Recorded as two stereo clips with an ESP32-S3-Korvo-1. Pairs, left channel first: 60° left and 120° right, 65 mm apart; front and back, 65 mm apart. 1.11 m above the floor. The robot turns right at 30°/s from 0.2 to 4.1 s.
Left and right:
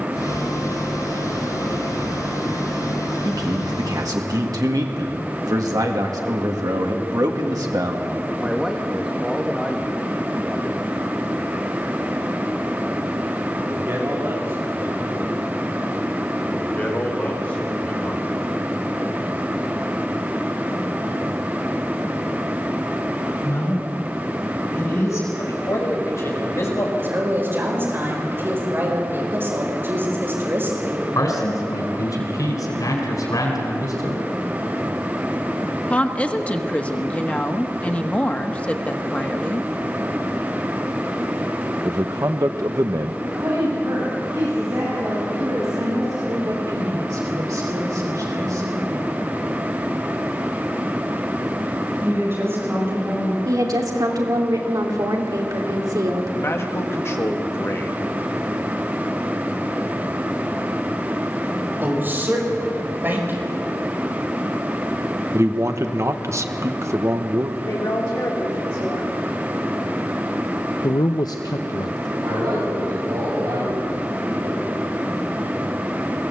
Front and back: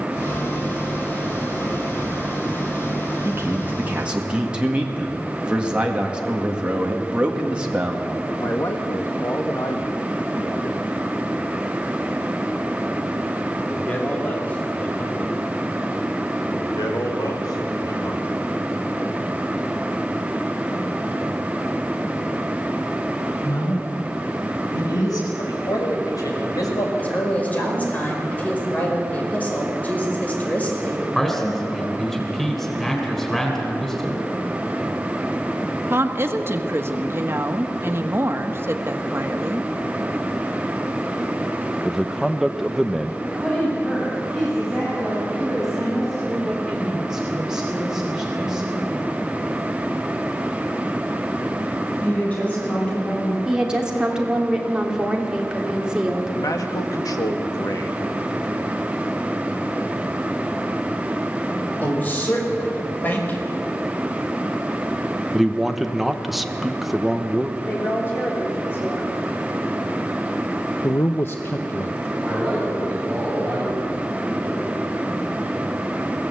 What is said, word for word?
The key to the castle gate to me, for Zidok's overthrow had broken the spell. My wife knows all that I do. Get all else. Get all else. Parsons in Legion of Peace, actors rant and whisper. Tom isn't in prison, you know, anymore, said Beth quietly. If the conduct of the men... Couldn't hurt. He's exactly like Peter, so most of them would be He had just come to one. He had just come to one written on foreign paper and sealed. Magical control grade. Oh, certainly. Thank you. But he wanted not to speak the wrong word. They were all terribly concerned. The room was kept light.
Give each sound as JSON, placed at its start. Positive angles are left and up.
{"t": 3.2, "sound": "a man speaking", "azimuth_deg": -130, "distance_m": 1.8}
{"t": 8.4, "sound": "a man speaking", "azimuth_deg": -40, "distance_m": 1.5}
{"t": 13.7, "sound": "a man speaking", "azimuth_deg": -65, "distance_m": 2.0}
{"t": 16.6, "sound": "a man speaking", "azimuth_deg": -5, "distance_m": 5.5}
{"t": 23.4, "sound": "a woman speaking", "azimuth_deg": 20, "distance_m": 8.5}
{"t": 25.4, "sound": "a man speaking", "azimuth_deg": 20, "distance_m": 5.5}
{"t": 27.0, "sound": "a woman speaking", "azimuth_deg": -65, "distance_m": 5.0}
{"t": 31.1, "sound": "a man speaking", "azimuth_deg": 85, "distance_m": 4.5}
{"t": 35.9, "sound": "a woman speaking", "azimuth_deg": 130, "distance_m": 1.4}
{"t": 41.9, "sound": "a man speaking", "azimuth_deg": -95, "distance_m": 0.6}
{"t": 43.2, "sound": "a woman speaking", "azimuth_deg": -85, "distance_m": 6.0}
{"t": 46.3, "sound": "a woman speaking", "azimuth_deg": -100, "distance_m": 3.5}
{"t": 52.0, "sound": "a woman speaking", "azimuth_deg": -65, "distance_m": 9.5}
{"t": 53.5, "sound": "a woman speaking", "azimuth_deg": -100, "distance_m": 3.0}
{"t": 56.3, "sound": "a man speaking", "azimuth_deg": 15, "distance_m": 1.9}
{"t": 61.8, "sound": "a woman speaking", "azimuth_deg": -60, "distance_m": 5.0}
{"t": 65.3, "sound": "a man speaking", "azimuth_deg": -90, "distance_m": 1.2}
{"t": 67.7, "sound": "a woman speaking", "azimuth_deg": 50, "distance_m": 3.0}
{"t": 70.8, "sound": "a man speaking", "azimuth_deg": 55, "distance_m": 0.7}
{"t": 72.2, "sound": "a man speaking", "azimuth_deg": -105, "distance_m": 7.5}